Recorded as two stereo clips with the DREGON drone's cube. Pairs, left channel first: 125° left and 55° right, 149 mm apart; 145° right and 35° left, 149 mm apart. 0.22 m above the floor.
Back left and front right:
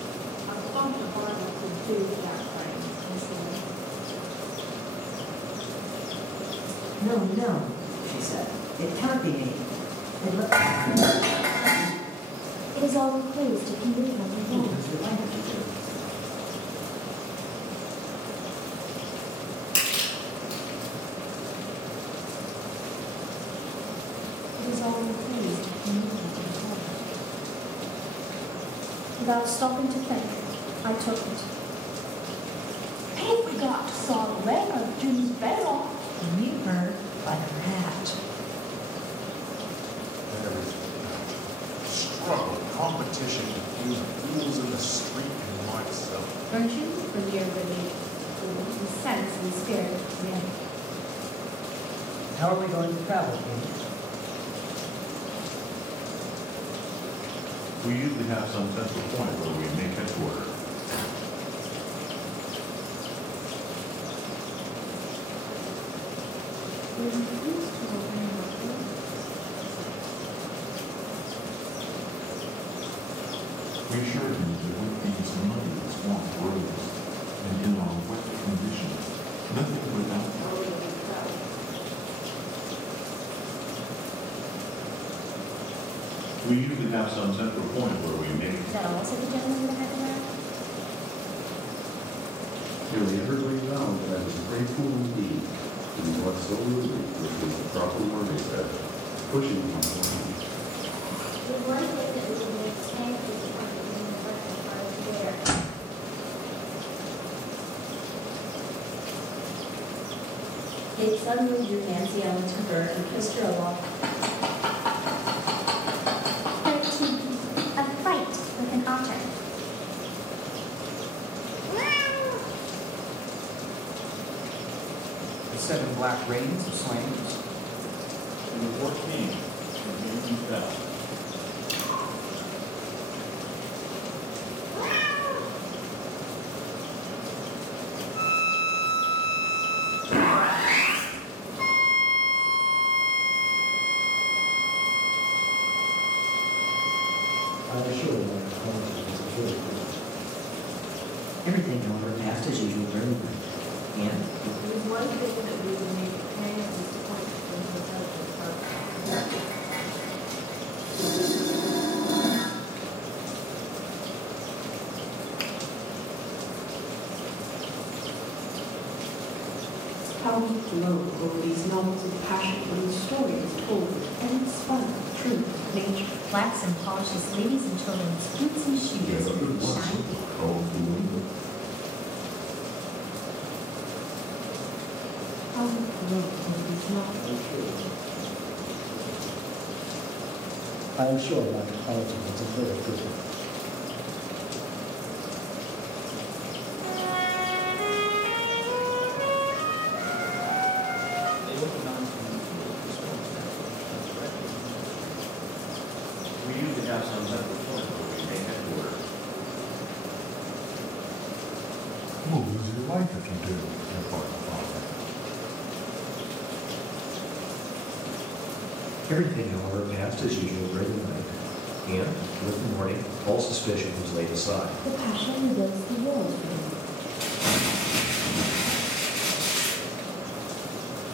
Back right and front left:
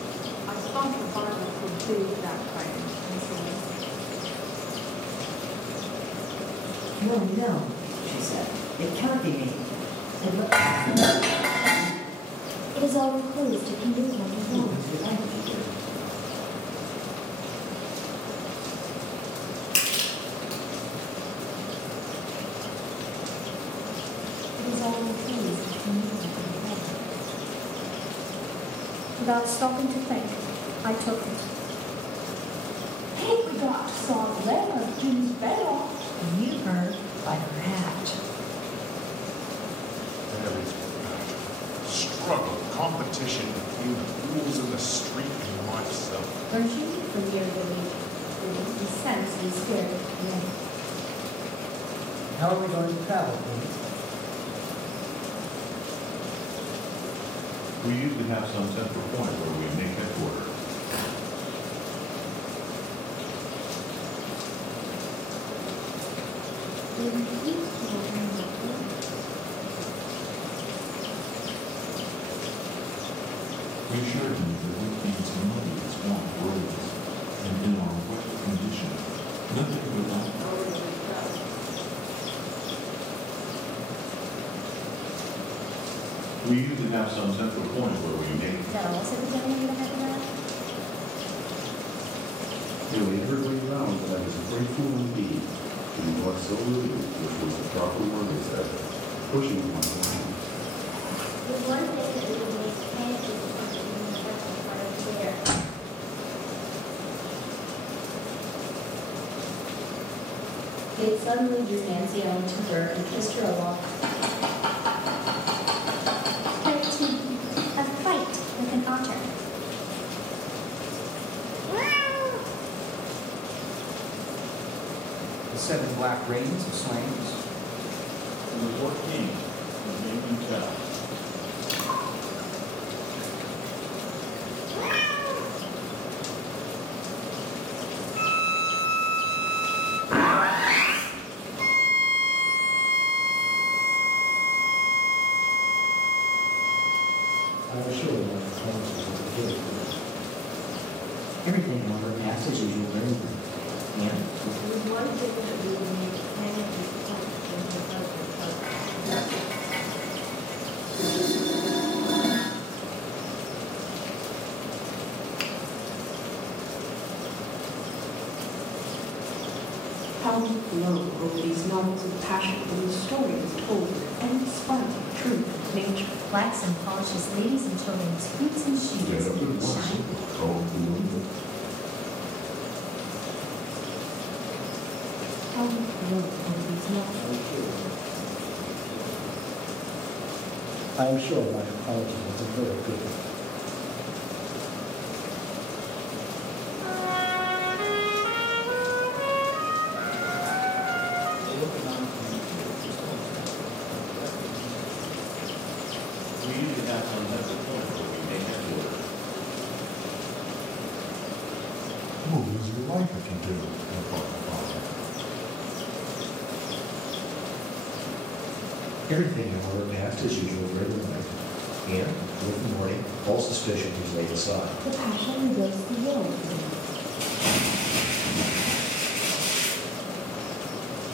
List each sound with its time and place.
0.5 s a woman speaking: 65° right, 1.7 m
7.0 s a man speaking: 165° right, 2.5 m
10.5 s dishes clattering: 50° right, 0.9 m
12.8 s a woman speaking: 115° right, 1.8 m
14.5 s a man speaking: 140° right, 3.5 m
19.8 s crushing: straight behind, 3 m
24.6 s a woman speaking: 145° left, 1.1 m
29.2 s a woman speaking: 25° right, 1.1 m
33.2 s a woman speaking: 25° left, 1.5 m
36.2 s a woman speaking: 145° left, 1.0 m
40.3 s a man speaking: 60° right, 1.0 m
46.5 s a woman speaking: 50° left, 1.2 m
52.4 s a man speaking: 15° left, 1.7 m
57.8 s a man speaking: 165° right, 3 m
60.8 s tearing paper: 160° right, 2.5 m
67.0 s a woman speaking: 170° left, 2.5 m
73.9 s a man speaking: 160° right, 2.5 m
80.3 s a man speaking: 170° left, 3 m
86.4 s a man speaking: 175° left, 3.5 m
88.7 s a woman speaking: 10° right, 1.0 m
92.9 s a man speaking: 140° right, 3.5 m
99.8 s a hiss: 50° right, 1.7 m
101.4 s a woman speaking: 115° right, 2.5 m
105.5 s a door slam: 70° left, 0.8 m
111.0 s a woman speaking: 120° right, 2.5 m
113.8 s hammering: 160° right, 2.5 m
116.7 s a woman speaking: 70° left, 1.7 m
121.7 s a cat meowing: 115° left, 0.9 m
125.5 s a man speaking: straight ahead, 1.1 m
128.5 s a man speaking: 165° right, 4 m
131.7 s a splash: 65° right, 1.7 m
134.7 s a cat meowing: 175° left, 3 m
138.2 s a violin: 175° left, 0.8 m
140.1 s a zipper: 45° right, 1.4 m
141.6 s a violin: 165° right, 0.7 m
147.7 s a man speaking: straight behind, 2 m
151.4 s a man speaking: 170° left, 2.5 m
154.6 s a woman speaking: 165° right, 2.5 m
158.6 s dishes clattering: 140° left, 0.8 m
165.4 s a finger snap: 120° left, 0.9 m
170.2 s a woman speaking: 120° left, 2 m
176.3 s a woman speaking: 65° left, 1.0 m
179.0 s a man speaking: 115° right, 2 m
185.5 s a woman speaking: 70° left, 1.8 m
187.2 s a man speaking: 160° left, 2.5 m
191.0 s a man speaking: 30° right, 1.0 m
196.8 s a trumpet: 20° right, 1.0 m
201.4 s a man speaking: 155° right, 1.6 m
206.4 s a man speaking: 145° right, 4 m
212.2 s a man speaking: 10° left, 1.2 m
219.1 s a man speaking: 155° right, 2.5 m
224.8 s a woman speaking: 150° left, 1.9 m
227.2 s crumpling: 145° right, 2 m